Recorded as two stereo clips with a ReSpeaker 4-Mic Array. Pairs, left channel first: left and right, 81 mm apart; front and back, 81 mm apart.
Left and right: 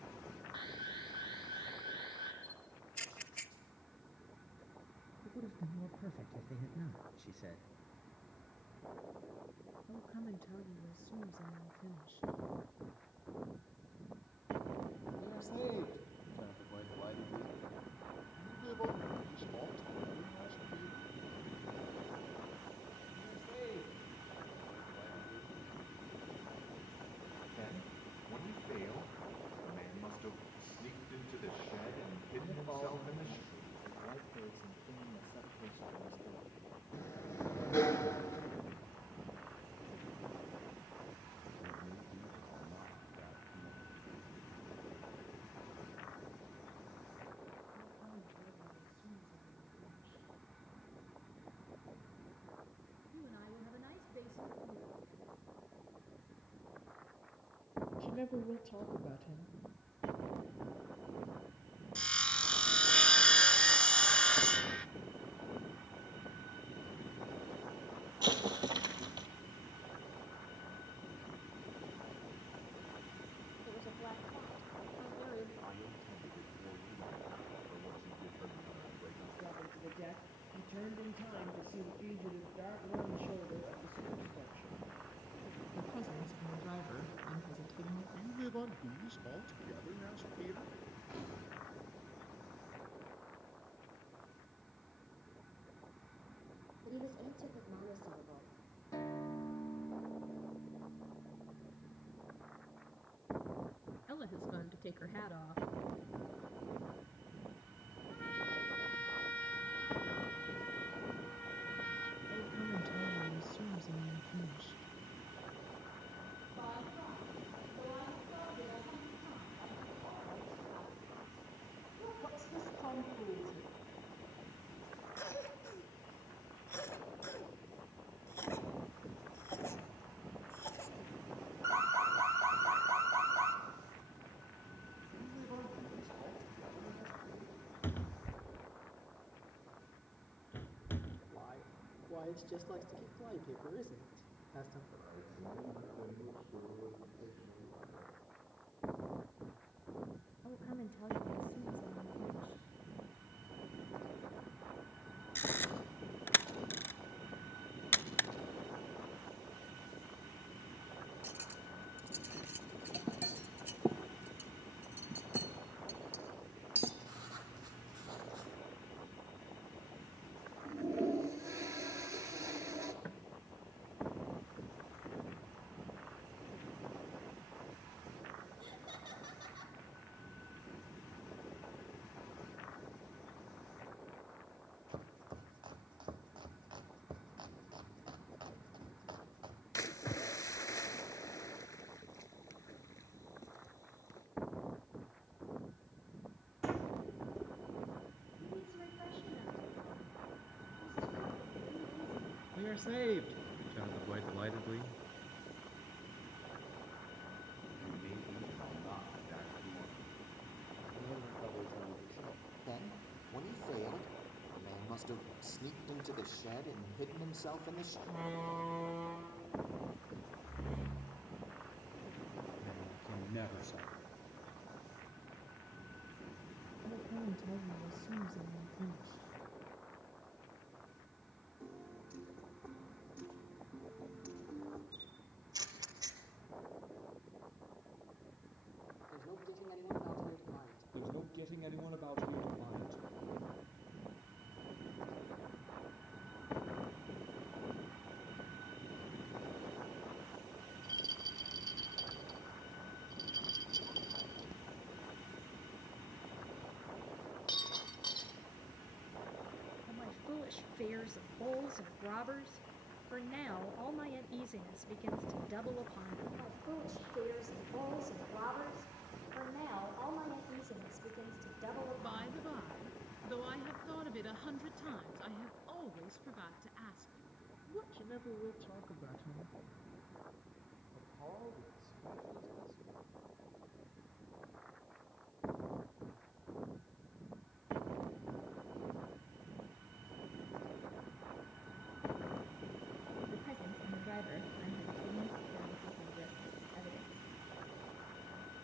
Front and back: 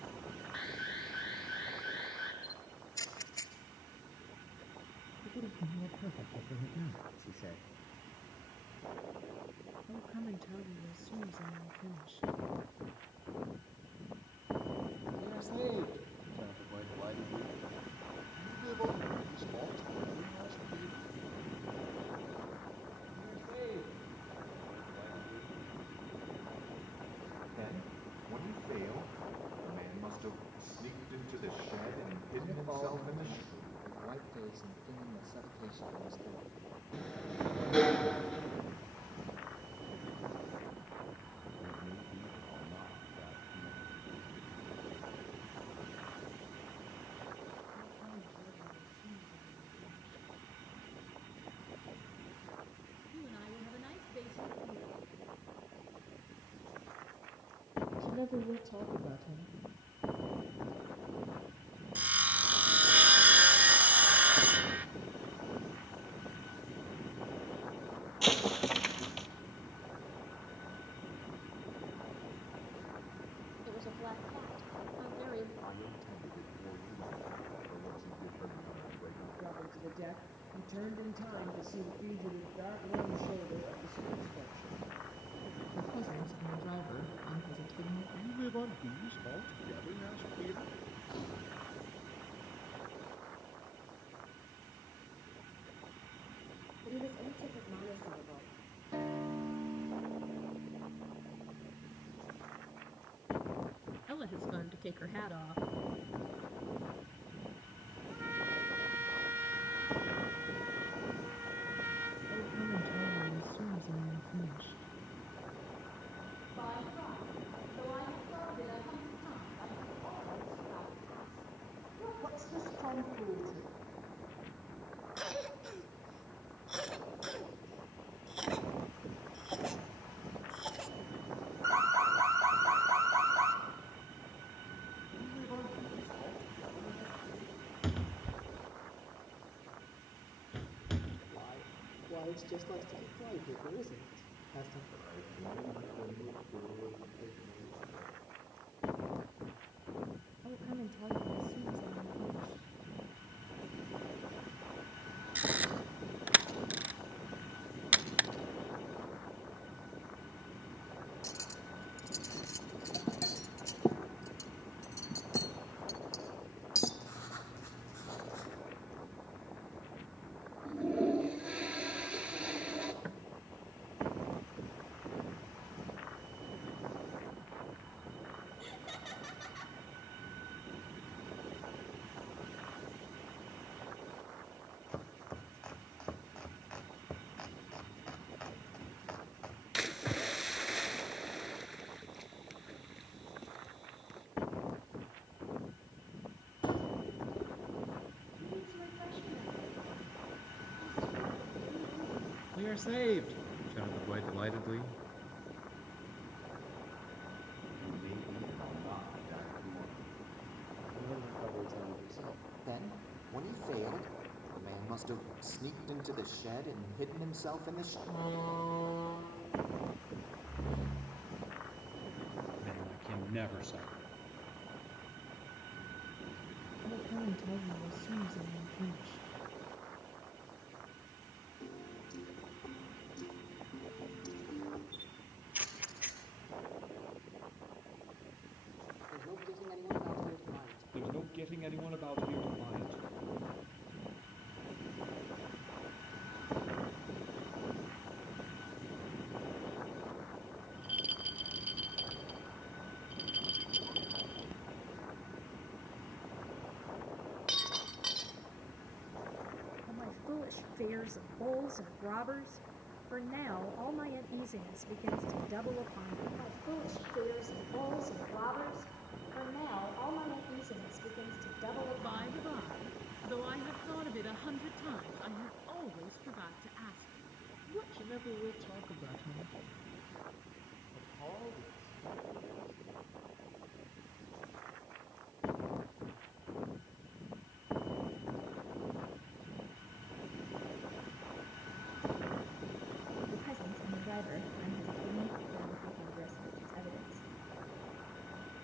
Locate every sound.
0.5 s an alarm: 85° right, 3.5 m
2.4 s a camera shutter: 20° left, 2 m
5.2 s a man speaking: 5° right, 1.5 m
9.9 s a woman speaking: 100° left, 1.1 m
15.2 s a man speaking: 140° left, 3.5 m
18.4 s a man speaking: 165° left, 3.5 m
23.1 s a man speaking: 175° left, 10 m
27.6 s a man speaking: 165° left, 7 m
32.4 s a man speaking: 150° left, 4 m
36.9 s a sliding door: 75° left, 1.3 m
41.6 s a man speaking: 130° right, 4 m
47.7 s a woman speaking: 150° right, 8.5 m
53.1 s a woman speaking: 110° right, 1.8 m
58.0 s a woman speaking: 170° left, 2.5 m
62.0 s sawing: 150° left, 0.6 m
68.2 s an explosion: 85° right, 2 m
73.7 s a woman speaking: 150° left, 4 m
75.6 s a man speaking: 35° right, 3.5 m
79.4 s a woman speaking: 155° right, 2.5 m
85.8 s a woman speaking: 5° left, 3.5 m
88.1 s a man speaking: 5° right, 1.1 m
91.1 s a camera shutter: 30° right, 8 m
96.8 s a woman speaking: 110° right, 5 m
98.9 s a guitar: 145° left, 4.5 m
104.1 s a woman speaking: 100° left, 1.2 m
108.1 s a trumpet: 145° left, 1.5 m
112.3 s a woman speaking: 20° left, 1.5 m
116.5 s a woman speaking: 85° right, 9 m
122.2 s a woman speaking: 140° left, 7 m
125.2 s a cough: 105° left, 1.8 m
131.6 s an alarm: 140° right, 1.8 m
135.1 s a man speaking: 65° right, 5.5 m
137.8 s a cupboard door: 85° left, 0.5 m
141.3 s a man speaking: straight ahead, 3 m
144.9 s a man speaking: 100° right, 7.5 m
150.4 s a woman speaking: 155° left, 5.5 m
155.3 s a camera shutter: 130° left, 0.7 m
161.2 s cutlery clinking: 30° right, 1.4 m
167.0 s writing: 55° right, 5.5 m
170.7 s a toilet flushing: 110° right, 2 m
173.0 s knocking: 125° left, 0.9 m
178.6 s laughter: 90° right, 3 m
184.9 s chopping: 80° right, 1.2 m
189.7 s a splash: 95° left, 0.6 m
196.6 s breathing: straight ahead, 3 m
198.4 s a woman speaking: 155° right, 8.5 m
202.6 s a man speaking: 55° right, 1.1 m
207.8 s a man speaking: straight behind, 6 m
210.9 s a man speaking: 160° left, 2.5 m
212.7 s a man speaking: 135° left, 4 m
218.1 s a door slam: 15° right, 6.5 m
222.6 s a man speaking: 105° left, 2.5 m
226.8 s a woman speaking: 85° right, 2 m
231.6 s a piano: 20° right, 6 m
234.9 s a camera shutter: 115° right, 2 m
239.1 s a man speaking: 145° left, 5 m
240.9 s a man speaking: 110° right, 3 m
250.7 s a rattle: 115° right, 0.7 m
257.5 s breaking glass: 105° left, 2.5 m
259.9 s a woman speaking: 160° right, 1.3 m
266.3 s a woman speaking: 45° right, 7 m
272.0 s a woman speaking: 155° right, 1.1 m
277.9 s a woman speaking: 95° left, 1.6 m
280.9 s a man speaking: 55° right, 4 m
293.3 s a woman speaking: 155° right, 2 m